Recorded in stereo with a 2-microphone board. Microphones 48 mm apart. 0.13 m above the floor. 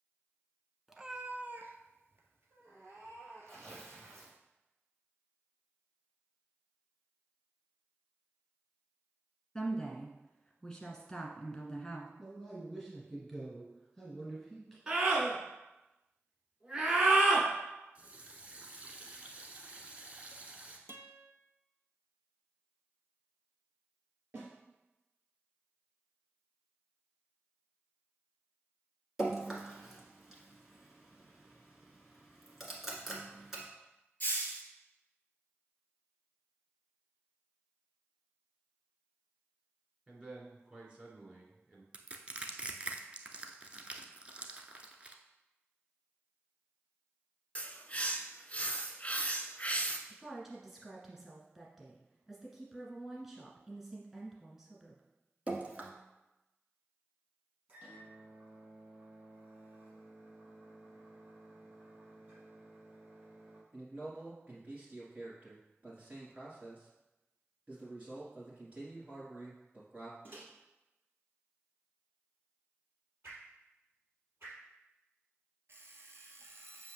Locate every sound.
0.9 s a cat meowing: 5° right (ahead or behind), 0.5 m; by 3.8 s 50° right (ahead or behind), 2.5 m
3.5 s tearing paper: 70° right (ahead or behind), 3 m
9.6 s a woman speaking: 15° left (ahead or behind), 1.3 m
12.2 s a man speaking: 10° right (ahead or behind), 1.8 m
14.9 s a scream: 15° right (ahead or behind), 1.1 m
17.9 s a running tap: 30° right (ahead or behind), 0.9 m
20.9 s a guitar: 55° right (ahead or behind), 0.6 m
24.3 s a snare drum: 50° right (ahead or behind), 3 m
29.2 s dripping: 5° right (ahead or behind), 1.6 m
34.2 s a hiss: 35° left (ahead or behind), 1.2 m
40.1 s a man speaking: 20° right (ahead or behind), 1.6 m
41.9 s crushing: 25° right (ahead or behind), 0.7 m
47.5 s a bird: 30° left (ahead or behind), 0.6 m
50.1 s a woman speaking: 5° right (ahead or behind), 1.4 m
55.5 s dripping: 30° right (ahead or behind), 1.0 m
57.7 s a microwave: 35° right (ahead or behind), 3.5 m
63.7 s a man speaking: 25° right (ahead or behind), 1.8 m
70.2 s a microwave: 45° right (ahead or behind), 1.7 m
73.2 s a whoosh: 55° right (ahead or behind), 3.5 m
75.7 s an alarm clock: 60° right (ahead or behind), 1.1 m